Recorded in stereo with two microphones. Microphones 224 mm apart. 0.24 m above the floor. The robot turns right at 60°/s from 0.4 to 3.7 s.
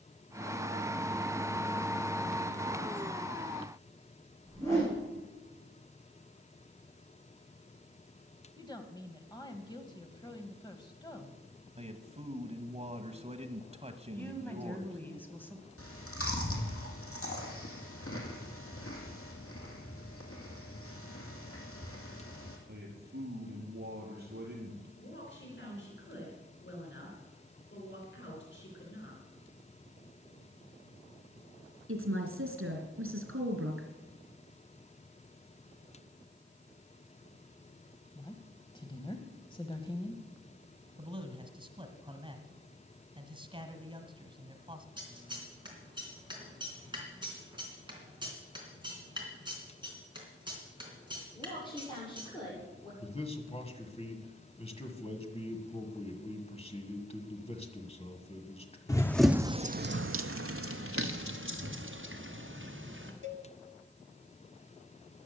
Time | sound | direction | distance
4.5 | a whoosh | 15° left (ahead or behind) | 8.5 m
8.6 | a woman speaking | 20° left (ahead or behind) | 1.5 m
11.8 | a man speaking | 30° right (ahead or behind) | 1.1 m
14.1 | a woman speaking | 10° left (ahead or behind) | 1.9 m
15.8 | chewing | 85° left | 2.5 m
22.7 | a man speaking | 45° right (ahead or behind) | 5.5 m
25.0 | a woman speaking | 60° left (ahead or behind) | 3.5 m
31.9 | a woman speaking | 75° right (ahead or behind) | 3 m
38.1 | a woman speaking | 20° left (ahead or behind) | 1.0 m
41.0 | a man speaking | 20° right (ahead or behind) | 1.5 m
45.0 | scissors | 20° right (ahead or behind) | 3 m
51.3 | a woman speaking | 20° left (ahead or behind) | 9 m
53.0 | a man speaking | 25° left (ahead or behind) | 1.6 m
58.9 | running footsteps | 15° left (ahead or behind) | 0.8 m
63.2 | a cowbell | 60° left (ahead or behind) | 1.1 m